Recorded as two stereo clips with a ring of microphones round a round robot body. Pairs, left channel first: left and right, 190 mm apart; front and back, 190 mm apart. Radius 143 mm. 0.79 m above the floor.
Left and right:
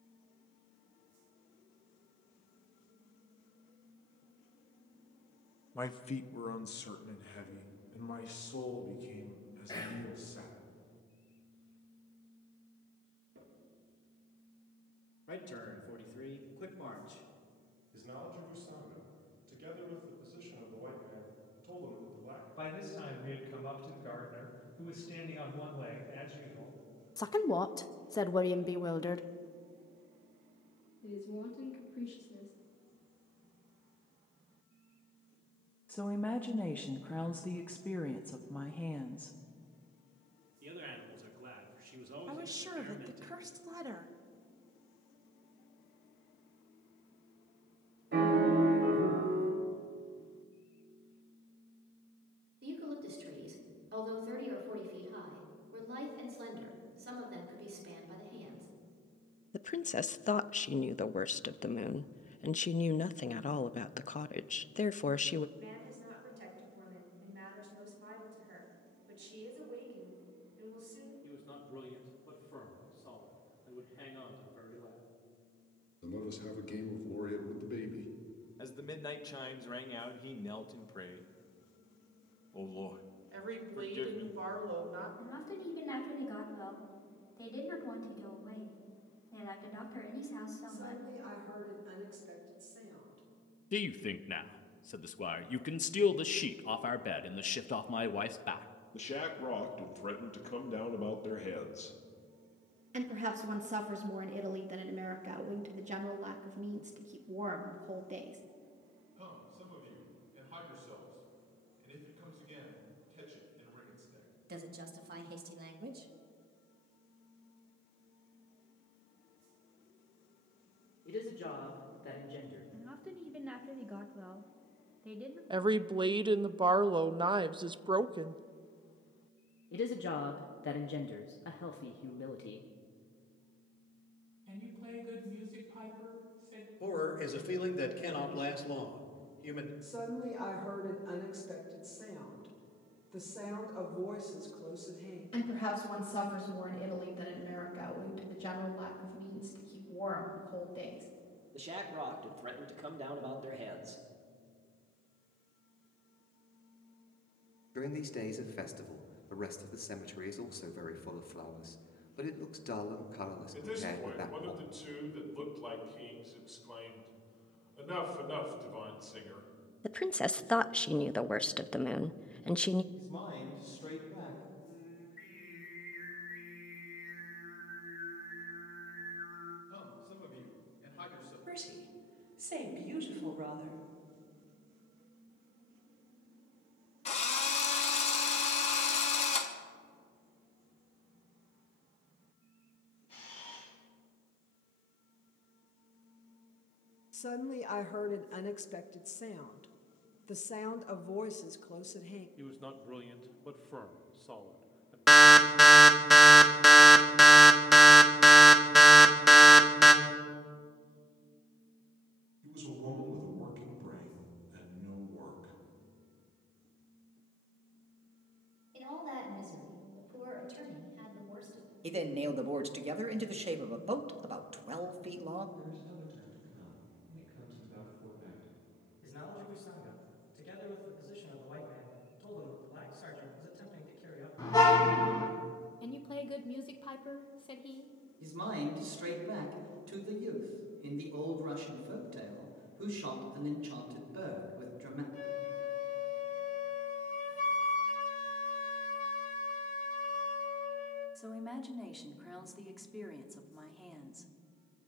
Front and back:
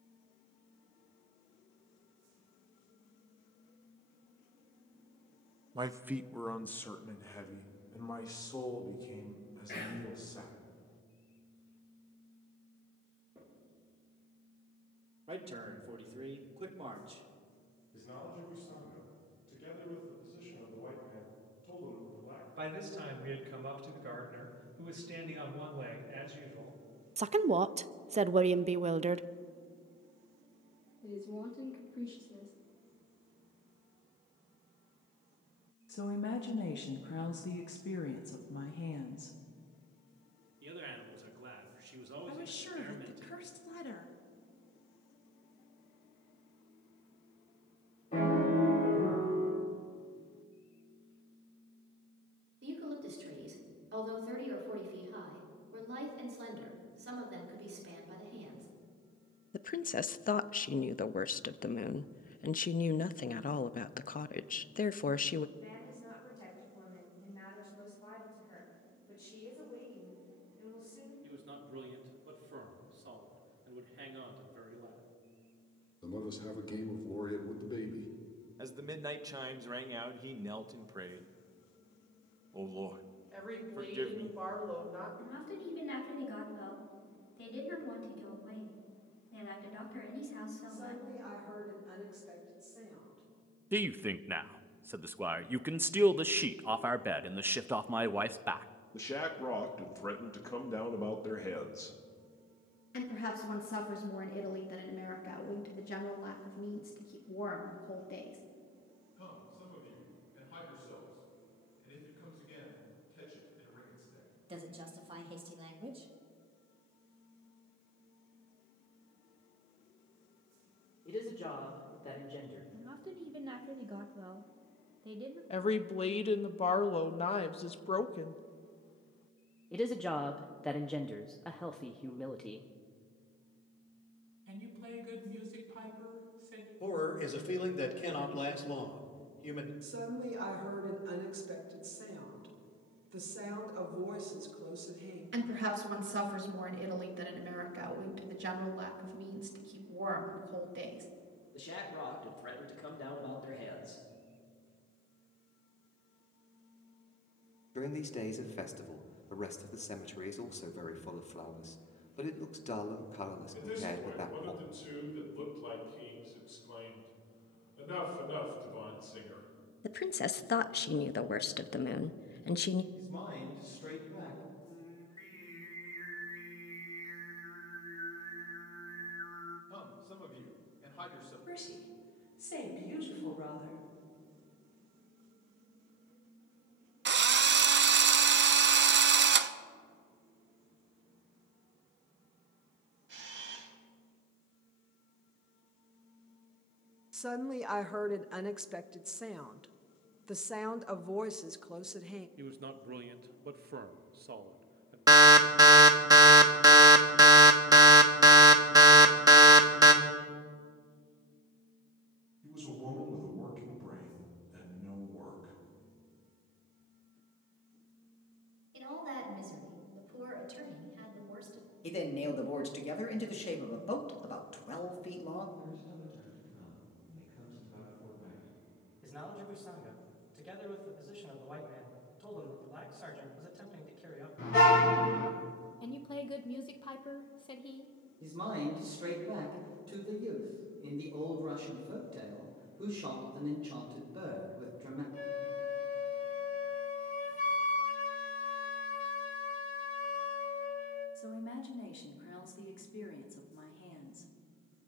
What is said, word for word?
My feet were uncertain and heavy, and my soul became as a needle satin. Right turn, forty-three, quick march. His knowledge of Usanga, together with the position of the white man, told him that the black... By this time we had come up to the gardener, who was standing on one leg, as usual. Second what? Said William, bewildered. It is wanton capriciousness. So imagination crowns the experience of my hands. The other animals are glad, for she was always I was sure of it, the cursed letter. The eucalyptus trees, although thirty or forty feet high, were lithe and slender. Some of them could be spanned by the hands. The princess thought she knew the worst of the moon, and she knew nothing at all about the cottage. Therefore she would... Man does not protect woman in matters most vital to her, but she is awakening and will soon... He was not brilliant, but firm, solid, and would hang on to the very last. Some of us have a game of laureate with the baby. As the midnight chimes rang out, he knelt and prayed. Oh Lord, every blade in Barlow not... And often even after they got well, they did not want to go away. They liked the doctor in his house so much. Suddenly I heard an unexpected sound. Do you think now, said the squire, you can steal the sheet off our bed and the shift off my wife's back? The shack rocked and threatened to come down about their heads. And perhaps one suffers more in Italy than in America, owing to the general lack of means to keep warm on cold days. Come, some of you, and hide yourselves. And if it comes again, catch it in a ring instead. Does it justify hasty language? It is a job that engendered. And often even after they got well, they did... Every blade in the Barlow knives is broken. It is a job that engenders a healthy humility. Can you play good music, Piper? Said... Horror is a feeling that cannot last long. Human... Suddenly I heard an unexpected sound. The sound of voices close at hand. And perhaps one suffers more in Italy than in America, owing to the general lack of means to keep warm on cold days. The shack rocked and threatened to come down about their heads. During these days of festival, the rest of the cemetery is also very full of flowers, but it looks dull and colourless compared with that one. One of the two that looked like kings exclaimed, "Enough, enough, divine singer." The princess thought she knew the worst of the moon, and she knew... His mind straight back. Come, some of you, and hide yourself. Percy, say beautiful, rather. Suddenly I heard an unexpected sound. The sound of voices close at hand. He was not brilliant, but firm, solid. He was alone with a working brain and no work. In all that misery, the poor attorney had the worst of it. He then nailed the boards together into the shape of a boat about twelve feet long. His knowledge of Usanga, together with the position of the white man, told him that the black sergeant was attempting to carry out... Can you play good music, Piper? Said he. His mind strayed back to the youth in the old Russian folktale who shot an enchanted bird with dramatic... So imagination crowns the experience of my hands.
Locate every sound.
5.8 s a man speaking: 160° left, 0.6 m; by 10.6 s 65° left, 4.5 m
9.7 s whispering: 25° left, 5 m
13.3 s a crack: 100° right, 6.5 m
15.3 s a man speaking: 120° left, 3 m
17.9 s a man speaking: 55° right, 5.5 m
22.6 s a man speaking: 160° left, 3 m
27.2 s a woman speaking: 150° left, 0.5 m
31.0 s a woman speaking: 70° left, 2 m
35.9 s a woman speaking: 10° left, 1.0 m
40.6 s a man speaking: 140° right, 1.6 m
42.3 s a woman speaking: 20° right, 1.5 m
48.1 s a piano: 65° right, 4 m
52.6 s a woman speaking: 135° right, 3 m
59.5 s a woman speaking: 40° left, 0.6 m
65.6 s a woman speaking: 75° right, 6 m
71.2 s a man speaking: 165° left, 2.5 m
76.0 s a man speaking: 65° left, 3.5 m
78.6 s a man speaking: 135° left, 1.0 m
83.3 s a woman speaking: 90° right, 2.5 m
85.2 s a woman speaking: 20° left, 5.5 m
90.7 s a woman speaking: 95° right, 5.5 m
93.7 s a man speaking: 105° left, 0.6 m
98.9 s a man speaking: 65° left, 1.3 m
102.9 s a woman speaking: 40° right, 1.2 m
109.2 s a man speaking: 40° right, 5.5 m
114.5 s a woman speaking: 120° right, 1.5 m
121.0 s a woman speaking: 55° left, 2 m
122.7 s a woman speaking: 165° right, 0.9 m
125.5 s a woman speaking: 35° right, 0.6 m
129.7 s a woman speaking: 85° left, 1.0 m
134.5 s a woman speaking: 160° right, 6 m
136.8 s a man speaking: 50° left, 2.5 m
139.8 s a woman speaking: straight behind, 4 m
145.3 s a woman speaking: 160° left, 3 m
151.5 s a man speaking: 35° right, 1.7 m
157.8 s a man speaking: 55° left, 1.6 m
163.5 s a man speaking: straight ahead, 6 m
169.8 s a woman speaking: 5° left, 0.7 m
172.9 s a man speaking: 30° left, 4.5 m
174.6 s singing: 65° left, 7.5 m
179.7 s a man speaking: 70° left, 6.5 m
181.5 s a woman speaking: 50° right, 4 m
187.1 s a drill: 150° left, 0.7 m
193.1 s a camera shutter: 160° left, 2.5 m
197.1 s a woman speaking: 95° left, 0.7 m
202.4 s a man speaking: straight behind, 0.8 m
205.1 s an alarm: straight behind, 1.2 m
212.4 s a man speaking: 90° right, 6 m
218.7 s a woman speaking: 155° right, 4 m
221.8 s a man speaking: 45° right, 1.5 m
225.6 s a man speaking: 70° right, 5 m
229.0 s a man speaking: 90° left, 5 m
234.4 s a car horn: 20° left, 4.5 m
235.8 s a woman speaking: 45° left, 1.0 m
238.2 s a man speaking: 110° right, 3.5 m
245.1 s a flute: 45° left, 5.5 m
251.2 s a woman speaking: straight ahead, 2.5 m